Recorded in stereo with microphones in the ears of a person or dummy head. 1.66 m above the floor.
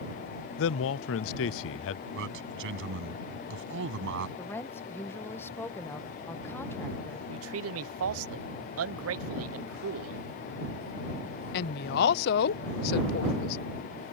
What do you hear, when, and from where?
0.6 s a man speaking: 75° left (ahead or behind)
2.1 s a man speaking: 70° right (ahead or behind)
4.4 s a woman speaking: 15° left (ahead or behind)
7.3 s a man speaking: 80° right
11.5 s a woman speaking: 60° left (ahead or behind)